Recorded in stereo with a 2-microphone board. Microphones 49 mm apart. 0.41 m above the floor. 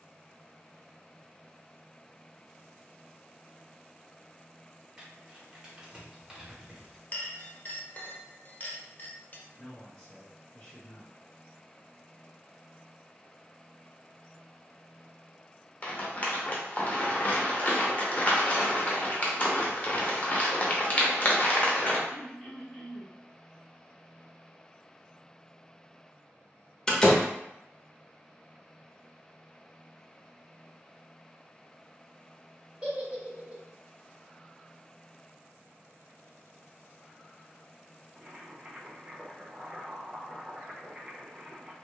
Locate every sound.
5.0 s crumpling: 15° right (ahead or behind), 1.2 m
7.1 s a clink: 35° left (ahead or behind), 0.5 m
9.6 s a man speaking: 15° left (ahead or behind), 1.9 m
15.8 s a rattle: 30° left (ahead or behind), 0.6 m
22.1 s throat clearing: 20° left (ahead or behind), 1.7 m
26.9 s a door slam: 15° left (ahead or behind), 0.7 m
32.8 s a giggle: 20° right (ahead or behind), 0.8 m
38.1 s boiling: 20° right (ahead or behind), 0.6 m